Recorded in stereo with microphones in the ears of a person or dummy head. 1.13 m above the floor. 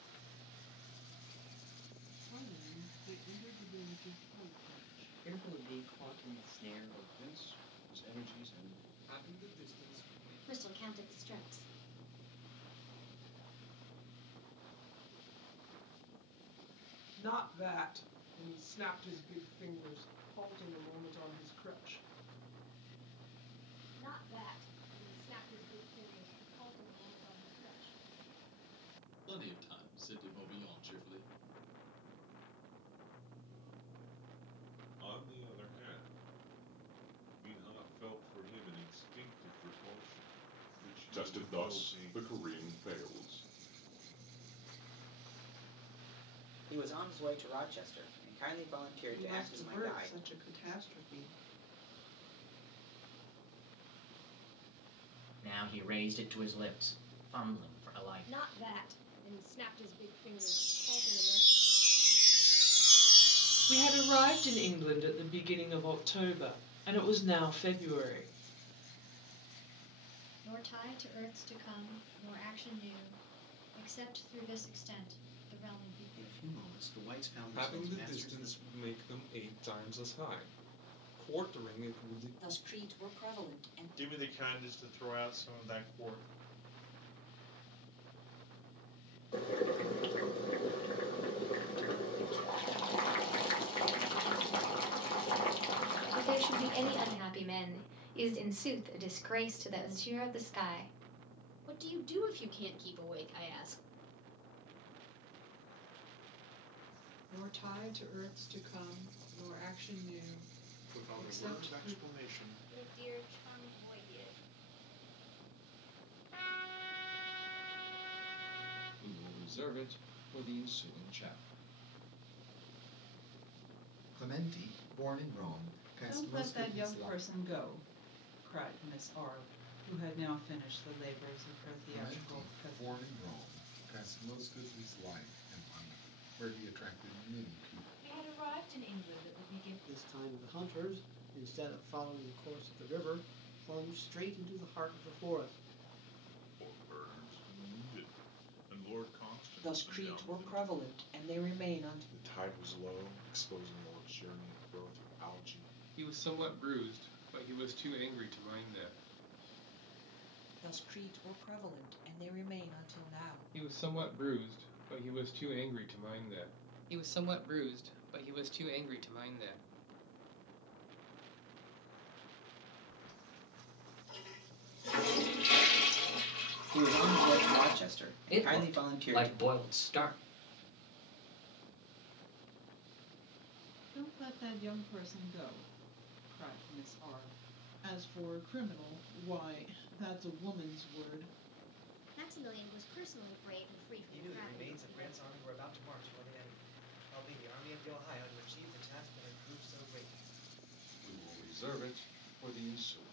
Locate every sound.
2.3 s a woman speaking: 80° left, 1.1 m
5.2 s a man speaking: 45° left (ahead or behind), 0.8 m
7.2 s a man speaking: 30° left (ahead or behind), 1.3 m
9.1 s a man speaking: 60° left (ahead or behind), 1.3 m
10.5 s a woman speaking: 25° left (ahead or behind), 1.5 m
17.2 s a woman speaking: 65° left (ahead or behind), 1.3 m
24.0 s a woman speaking: 20° left (ahead or behind), 1.8 m
29.3 s a man speaking: 25° left (ahead or behind), 1.2 m
35.0 s a man speaking: centre (ahead or behind), 1.2 m
41.1 s a man speaking: centre (ahead or behind), 0.6 m
46.7 s a man speaking: 20° right (ahead or behind), 0.8 m
49.1 s a woman speaking: 50° left (ahead or behind), 1.6 m
55.4 s a man speaking: 10° left (ahead or behind), 1.3 m
58.3 s a woman speaking: 35° left (ahead or behind), 0.5 m
60.4 s a chime: centre (ahead or behind), 0.8 m
63.7 s a woman speaking: 35° left (ahead or behind), 1.4 m
70.4 s a woman speaking: 40° left (ahead or behind), 1.2 m
76.2 s a man speaking: 60° left (ahead or behind), 1.6 m
77.5 s a man speaking: 25° left (ahead or behind), 0.7 m
82.4 s a woman speaking: 40° left (ahead or behind), 1.7 m
84.0 s a man speaking: 15° left (ahead or behind), 1.0 m
89.3 s boiling: 25° left (ahead or behind), 0.7 m
96.2 s a woman speaking: 5° right (ahead or behind), 0.9 m
101.7 s a woman speaking: 10° right (ahead or behind), 1.0 m
107.3 s a woman speaking: 25° right (ahead or behind), 1.0 m
110.9 s a man speaking: 65° right (ahead or behind), 0.7 m
112.7 s a woman speaking: 75° left (ahead or behind), 1.5 m
116.3 s a trumpet: 10° left (ahead or behind), 1.3 m
119.0 s a man speaking: 40° left (ahead or behind), 0.9 m
124.2 s a man speaking: 70° left (ahead or behind), 1.6 m
126.1 s a woman speaking: 60° left (ahead or behind), 1.5 m
131.9 s a man speaking: 15° left (ahead or behind), 1.5 m
138.0 s a woman speaking: 30° left (ahead or behind), 0.7 m
139.9 s a man speaking: 15° right (ahead or behind), 0.6 m
146.6 s a man speaking: 60° left (ahead or behind), 0.6 m
149.6 s a woman speaking: centre (ahead or behind), 0.6 m
152.1 s a man speaking: 35° left (ahead or behind), 0.6 m
156.0 s a man speaking: 60° right (ahead or behind), 0.6 m
160.6 s a woman speaking: 60° left (ahead or behind), 0.7 m
163.5 s a man speaking: 10° left (ahead or behind), 0.5 m
166.9 s a man speaking: 70° right (ahead or behind), 0.5 m
172.9 s a toilet flushing: 60° left (ahead or behind), 1.5 m
176.7 s a man speaking: 85° right, 0.7 m
178.3 s a man speaking: 55° left (ahead or behind), 1.3 m
183.9 s a woman speaking: centre (ahead or behind), 1.3 m
187.8 s a woman speaking: 5° right (ahead or behind), 1.2 m
192.2 s a woman speaking: 65° left (ahead or behind), 0.5 m
194.1 s a man speaking: 20° left (ahead or behind), 1.6 m
201.0 s a man speaking: 20° left (ahead or behind), 1.5 m